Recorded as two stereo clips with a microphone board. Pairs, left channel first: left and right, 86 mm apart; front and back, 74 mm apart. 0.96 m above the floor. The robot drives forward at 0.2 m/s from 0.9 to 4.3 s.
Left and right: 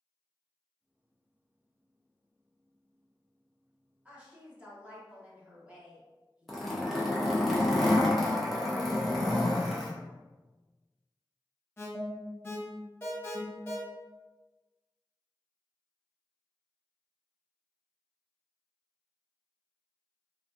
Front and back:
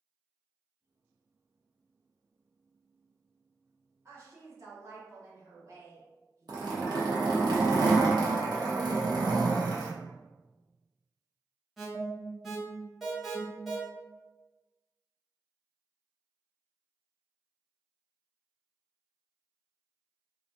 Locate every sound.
4.0 s a woman speaking: 160° right, 0.9 m
6.5 s a zipper: straight behind, 0.8 m
11.8 s an alarm: 95° left, 0.8 m